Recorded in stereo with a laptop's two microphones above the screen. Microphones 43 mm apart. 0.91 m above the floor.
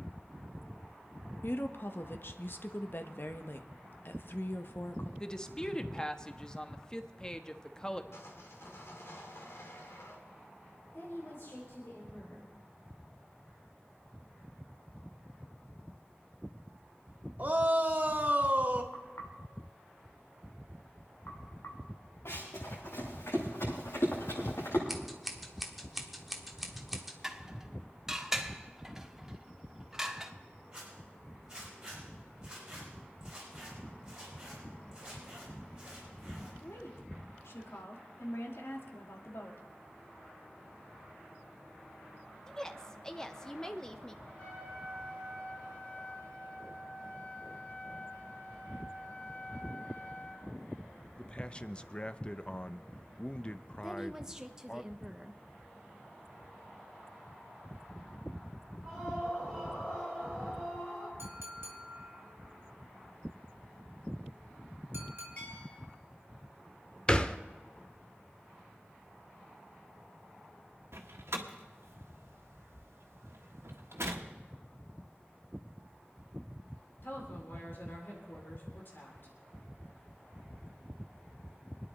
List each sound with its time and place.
1.4 s a woman speaking: 60° left (ahead or behind), 1.1 m
5.2 s a woman speaking: 20° left (ahead or behind), 1.0 m
8.1 s sawing: 85° left, 2 m
10.9 s a woman speaking: 65° left (ahead or behind), 3.5 m
17.4 s a shout: 45° right (ahead or behind), 1.8 m
18.9 s knocking: 85° left, 2 m
22.2 s running footsteps: 75° left (ahead or behind), 7.5 m; by 24.8 s 85° left, 7.5 m
24.9 s scissors: 5° right (ahead or behind), 1.0 m
27.2 s dishes clattering: 10° right (ahead or behind), 1.4 m
30.7 s a zipper: 15° right (ahead or behind), 6 m
36.6 s a woman speaking: 70° left (ahead or behind), 2 m
42.5 s a woman speaking: 15° left (ahead or behind), 0.6 m
44.2 s a trumpet: 30° left (ahead or behind), 7.5 m
51.2 s a man speaking: 25° left (ahead or behind), 0.6 m
53.8 s a woman speaking: 15° right (ahead or behind), 0.7 m
58.8 s a scream: 10° left (ahead or behind), 6.5 m
61.2 s a clink: 60° right (ahead or behind), 1.8 m
65.4 s a bell: 30° left (ahead or behind), 3 m
67.1 s a thud: 20° left (ahead or behind), 0.6 m
70.9 s a door slam: 85° right, 1.3 m
77.0 s a woman speaking: 55° left (ahead or behind), 3 m